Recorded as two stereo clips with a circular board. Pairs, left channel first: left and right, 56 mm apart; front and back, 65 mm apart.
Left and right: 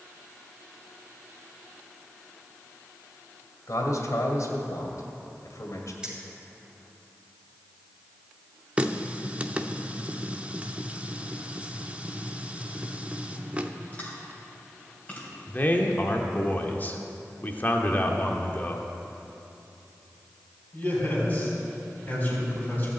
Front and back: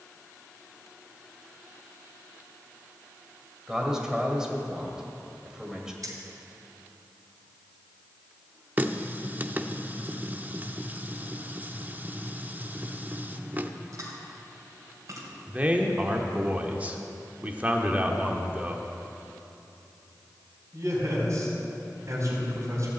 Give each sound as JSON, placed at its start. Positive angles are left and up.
{"t": 3.7, "sound": "a man speaking", "azimuth_deg": 100, "distance_m": 2.0}
{"t": 6.0, "sound": "keys jangling", "azimuth_deg": -160, "distance_m": 1.8}
{"t": 8.8, "sound": "a running tap", "azimuth_deg": -140, "distance_m": 0.6}
{"t": 13.9, "sound": "chewing", "azimuth_deg": 155, "distance_m": 2.5}
{"t": 15.5, "sound": "a man speaking", "azimuth_deg": 125, "distance_m": 1.1}
{"t": 20.7, "sound": "a man speaking", "azimuth_deg": 155, "distance_m": 3.5}